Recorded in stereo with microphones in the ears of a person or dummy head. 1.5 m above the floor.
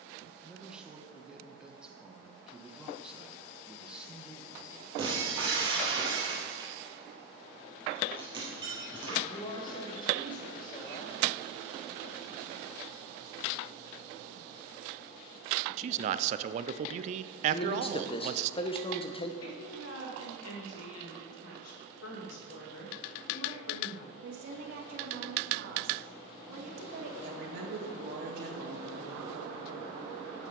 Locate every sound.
0.4 s a man speaking: centre (ahead or behind), 1.2 m
5.0 s breaking glass: 25° right (ahead or behind), 3.5 m
9.2 s a woman speaking: 20° left (ahead or behind), 1.8 m
15.8 s a man speaking: 40° right (ahead or behind), 0.5 m
17.5 s a man speaking: 30° left (ahead or behind), 0.7 m
19.4 s a woman speaking: 80° left, 1.9 m
24.2 s a woman speaking: 55° right (ahead or behind), 1.8 m
27.2 s a woman speaking: 70° right (ahead or behind), 1.9 m